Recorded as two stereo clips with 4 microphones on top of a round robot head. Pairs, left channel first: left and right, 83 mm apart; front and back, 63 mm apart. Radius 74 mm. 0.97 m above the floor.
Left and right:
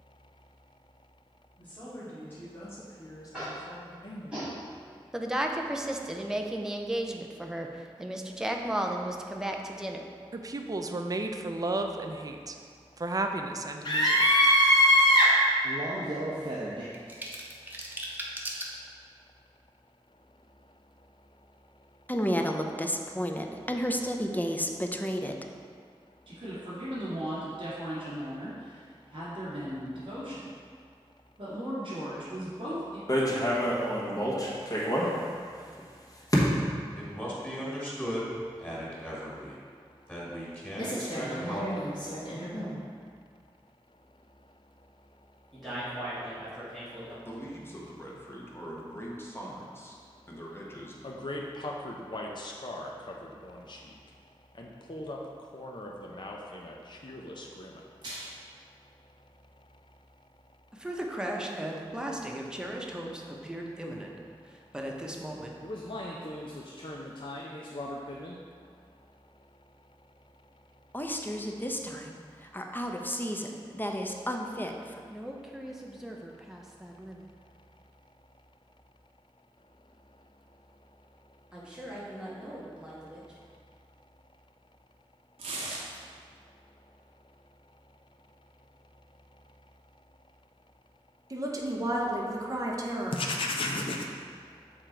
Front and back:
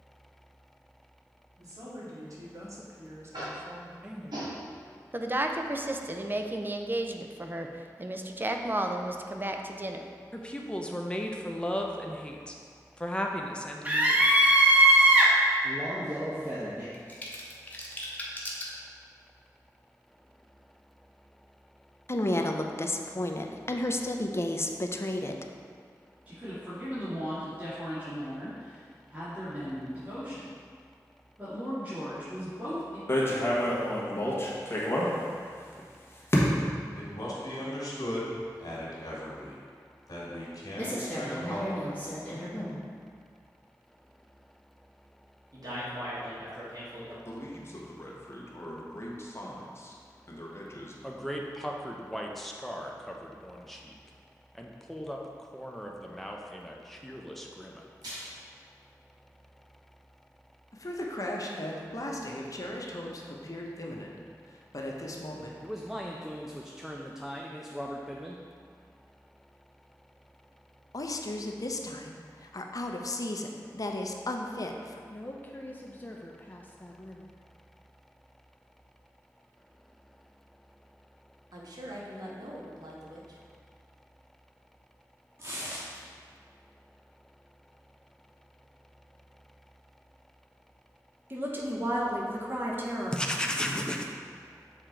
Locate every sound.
1.6 s a woman speaking: 165° left, 2 m; by 4.3 s 90° left, 0.9 m
3.3 s tapping: 170° right, 1.8 m
5.1 s a woman speaking: 170° right, 0.5 m
10.3 s a woman speaking: 70° right, 0.5 m
13.8 s a scream: 115° left, 1.6 m
15.6 s a man speaking: 120° right, 0.8 m
16.9 s a crack: 40° right, 1.0 m
22.1 s a woman speaking: 25° left, 0.6 m
26.3 s a woman speaking: 110° right, 2.5 m
33.1 s hammering: 50° left, 1.2 m
37.0 s a man speaking: 20° left, 2.0 m
40.8 s a woman speaking: 75° left, 1.5 m
45.5 s a man speaking: straight behind, 2.5 m
47.2 s a man speaking: 35° left, 1.2 m
51.0 s a man speaking: 90° left, 0.6 m
58.0 s a splash: 140° right, 1.7 m
60.7 s a man speaking: 10° right, 0.8 m
65.6 s a man speaking: 100° left, 0.5 m
70.9 s a woman speaking: 25° left, 0.6 m
75.1 s a woman speaking: 10° right, 0.5 m
81.5 s a woman speaking: 170° right, 1.1 m
85.4 s tearing paper: 110° right, 0.6 m
91.3 s a woman speaking: 130° right, 0.8 m
93.1 s writing: 80° left, 0.5 m